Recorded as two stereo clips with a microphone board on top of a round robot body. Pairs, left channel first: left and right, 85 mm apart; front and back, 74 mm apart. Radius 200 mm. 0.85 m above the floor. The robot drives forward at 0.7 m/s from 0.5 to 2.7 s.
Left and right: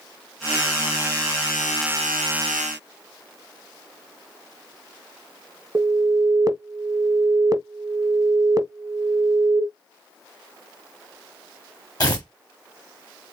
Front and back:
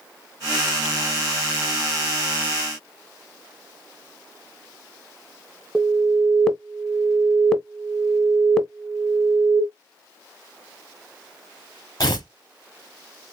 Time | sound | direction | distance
5.8 | an alarm | 90° right | 1.5 m
12.0 | tearing paper | 45° left | 0.8 m